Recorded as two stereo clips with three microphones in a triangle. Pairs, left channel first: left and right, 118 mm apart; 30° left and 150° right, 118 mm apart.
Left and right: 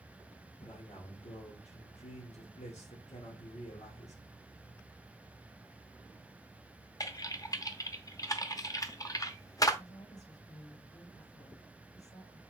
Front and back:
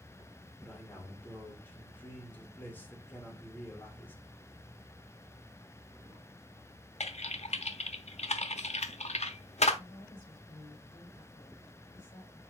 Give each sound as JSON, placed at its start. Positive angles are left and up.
{"t": 0.6, "sound": "a man speaking", "azimuth_deg": 105, "distance_m": 3.0}
{"t": 7.0, "sound": "typing on a keyboard", "azimuth_deg": 35, "distance_m": 0.8}
{"t": 9.8, "sound": "a woman speaking", "azimuth_deg": 70, "distance_m": 6.0}